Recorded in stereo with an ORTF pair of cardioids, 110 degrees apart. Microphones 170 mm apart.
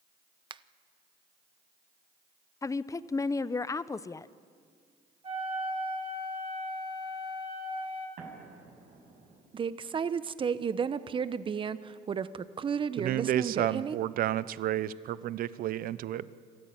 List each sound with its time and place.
0.5 s a finger snap: 30° right, 0.5 m
2.6 s a woman speaking: 20° left, 0.6 m
5.2 s a flute: 35° right, 7 m
8.2 s an explosion: 55° right, 7.5 m
9.5 s a woman speaking: 30° right, 1.0 m
13.0 s a man speaking: 60° right, 0.7 m